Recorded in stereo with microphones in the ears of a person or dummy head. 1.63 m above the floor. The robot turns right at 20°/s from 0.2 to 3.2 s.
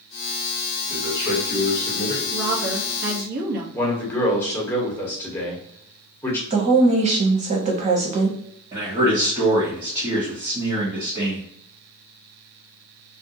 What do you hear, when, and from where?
0.9 s a man speaking: 10° right (ahead or behind), 1.2 m; by 2.2 s 35° right (ahead or behind), 1.2 m
2.3 s a woman speaking: 70° right (ahead or behind), 0.8 m; by 3.6 s 55° right (ahead or behind), 0.8 m
3.7 s a man speaking: 15° left (ahead or behind), 1.0 m
6.5 s a woman speaking: 30° right (ahead or behind), 0.7 m
8.7 s a man speaking: 30° right (ahead or behind), 0.8 m